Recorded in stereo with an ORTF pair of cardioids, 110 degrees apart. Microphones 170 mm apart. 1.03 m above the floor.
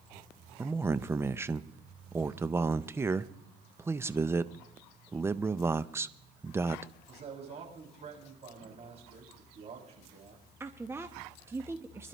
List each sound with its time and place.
0.6 s a man speaking: 15° right, 0.5 m
7.1 s a man speaking: 40° right, 6 m
10.6 s a woman speaking: 15° right, 1.0 m